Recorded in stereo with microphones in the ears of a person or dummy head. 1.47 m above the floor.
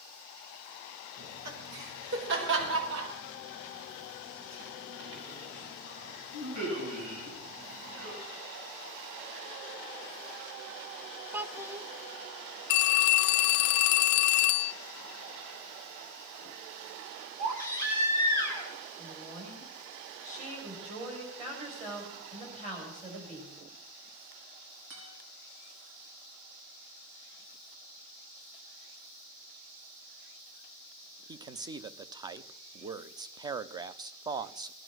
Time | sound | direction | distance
1.2 | laughter | 70° right (ahead or behind) | 3.5 m
11.3 | a child speaking | 10° right (ahead or behind) | 0.8 m
12.7 | a phone ringing | 60° left (ahead or behind) | 0.6 m
17.4 | a baby crying | 45° right (ahead or behind) | 4.5 m
19.0 | a woman speaking | 35° right (ahead or behind) | 5.5 m
24.9 | a guitar | 75° right (ahead or behind) | 6 m
31.3 | a man speaking | 20° right (ahead or behind) | 0.6 m